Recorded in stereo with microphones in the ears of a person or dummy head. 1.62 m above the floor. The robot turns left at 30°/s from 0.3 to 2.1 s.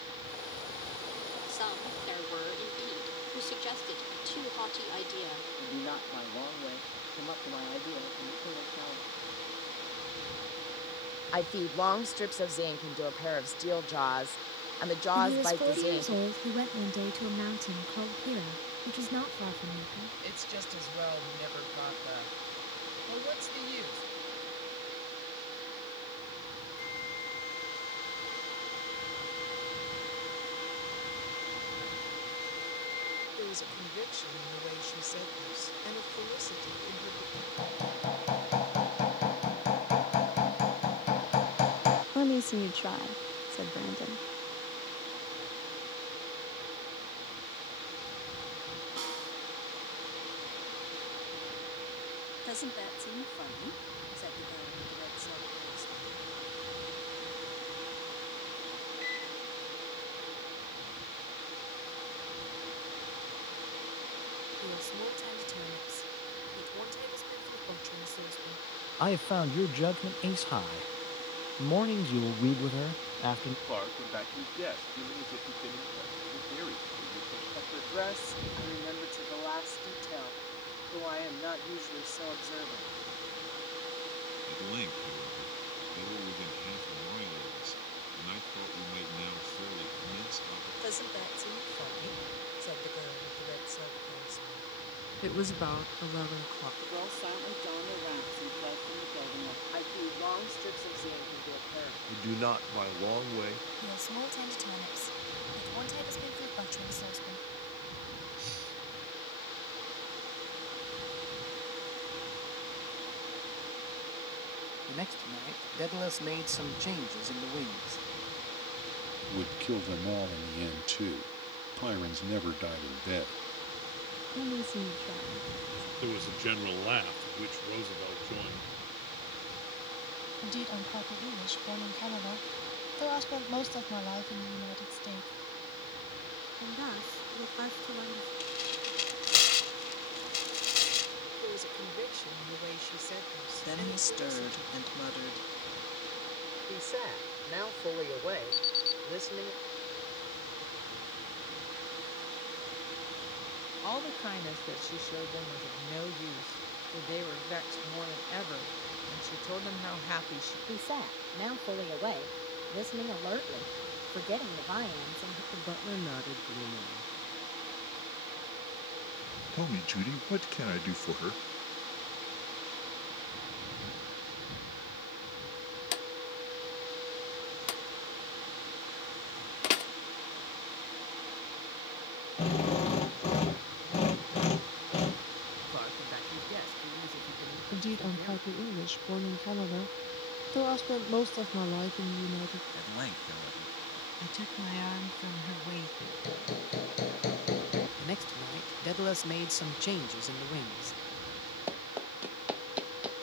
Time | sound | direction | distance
1.5 | a woman speaking | 50° left (ahead or behind) | ?
5.6 | a man speaking | 35° left (ahead or behind) | ?
11.3 | a woman speaking | 15° left (ahead or behind) | ?
15.2 | a woman speaking | 65° right (ahead or behind) | ?
20.2 | a woman speaking | 65° right (ahead or behind) | ?
26.8 | a flute | 70° left (ahead or behind) | ?
33.4 | a woman speaking | 70° left (ahead or behind) | ?
37.3 | hammering | 35° left (ahead or behind) | ?
42.1 | a woman speaking | 20° left (ahead or behind) | ?
49.0 | a snare drum | 80° right | ?
52.5 | a woman speaking | 55° left (ahead or behind) | ?
59.0 | a microwave | 85° right | ?
64.6 | a woman speaking | 90° right | ?
69.0 | a man speaking | 25° left (ahead or behind) | ?
73.7 | a man speaking | 5° left (ahead or behind) | ?
77.5 | a woman speaking | 15° left (ahead or behind) | ?
84.5 | a man speaking | 55° right (ahead or behind) | ?
90.8 | a woman speaking | 55° left (ahead or behind) | ?
95.2 | a woman speaking | 75° left (ahead or behind) | ?
96.8 | a woman speaking | 35° right (ahead or behind) | ?
99.7 | a woman speaking | 75° left (ahead or behind) | ?
102.1 | a man speaking | 45° right (ahead or behind) | ?
103.8 | a woman speaking | 90° left | ?
108.4 | breathing | 60° right (ahead or behind) | ?
114.9 | a man speaking | 20° right (ahead or behind) | ?
119.2 | a man speaking | 45° right (ahead or behind) | ?
124.3 | a woman speaking | 20° right (ahead or behind) | ?
126.0 | a man speaking | 55° right (ahead or behind) | ?
130.4 | a woman speaking | 35° left (ahead or behind) | ?
136.6 | a woman speaking | 70° right (ahead or behind) | ?
138.4 | tearing paper | 55° left (ahead or behind) | ?
141.4 | a woman speaking | 55° right (ahead or behind) | ?
143.7 | a woman speaking | 80° left | ?
146.7 | a woman speaking | 15° right (ahead or behind) | ?
148.5 | an alarm clock | 60° left (ahead or behind) | ?
153.8 | a woman speaking | 20° left (ahead or behind) | ?
160.7 | a woman speaking | 25° right (ahead or behind) | ?
165.5 | a woman speaking | 5° left (ahead or behind) | ?
169.5 | a man speaking | 55° left (ahead or behind) | ?
175.9 | a drawer | 40° left (ahead or behind) | ?
182.4 | a drill | 30° left (ahead or behind) | ?
185.7 | a man speaking | 60° right (ahead or behind) | ?
187.7 | a woman speaking | 40° left (ahead or behind) | ?
192.8 | a man speaking | 85° left | ?
194.2 | a woman speaking | 50° left (ahead or behind) | ?
196.0 | hammering | 55° left (ahead or behind) | ?
198.0 | a man speaking | 65° left (ahead or behind) | ?
201.7 | running footsteps | 10° right (ahead or behind) | ?